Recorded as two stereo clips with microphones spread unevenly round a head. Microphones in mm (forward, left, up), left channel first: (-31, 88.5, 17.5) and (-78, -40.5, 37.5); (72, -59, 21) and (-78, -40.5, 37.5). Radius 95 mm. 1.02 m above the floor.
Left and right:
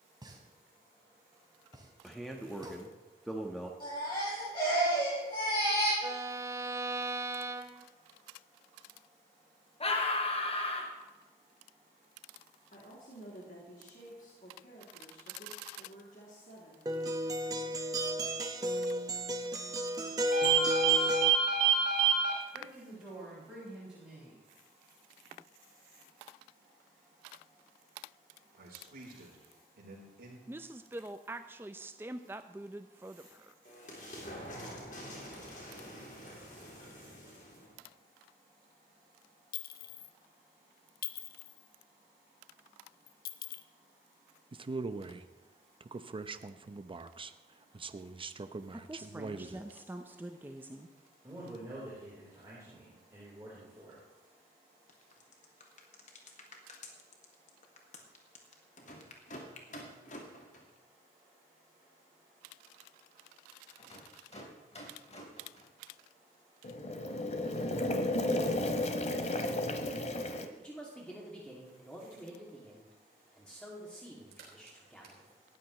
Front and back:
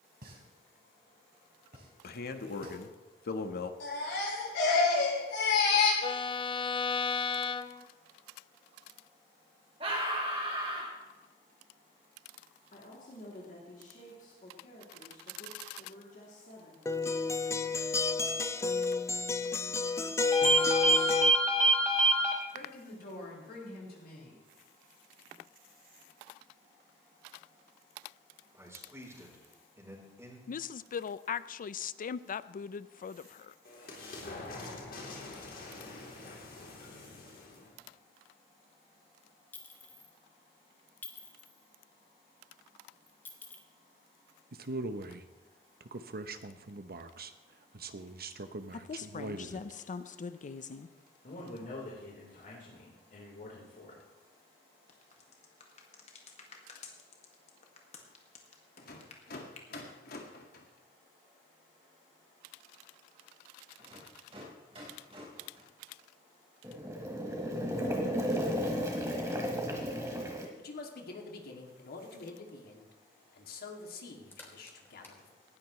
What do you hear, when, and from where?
0.2 s a pop: 170° right, 3 m
2.0 s a man speaking: 20° right, 1.4 m
3.8 s a baby crying: straight ahead, 8.5 m
6.0 s a violin: 35° right, 0.7 m
9.8 s a scream: 110° left, 2 m
12.7 s a woman speaking: 35° left, 3 m
16.9 s a guitar: 75° right, 0.7 m
20.3 s a ringtone: 80° right, 5 m
22.5 s a woman speaking: 25° right, 7 m
28.5 s a man speaking: 110° right, 4 m
30.5 s a woman speaking: 30° right, 0.6 m
33.6 s an explosion: 30° left, 3.5 m
39.5 s a clink: 75° left, 0.8 m
44.5 s a man speaking: 165° right, 0.8 m
48.7 s a woman speaking: 30° right, 0.8 m
51.2 s a man speaking: 35° right, 4 m
54.9 s a crack: 40° left, 1.9 m
58.8 s a rattle: 25° left, 1.9 m
63.8 s a rattle: 110° left, 4.5 m
66.6 s boiling: 105° left, 1.3 m
70.6 s a man speaking: 15° right, 2.5 m
74.3 s a crack: 85° right, 3.5 m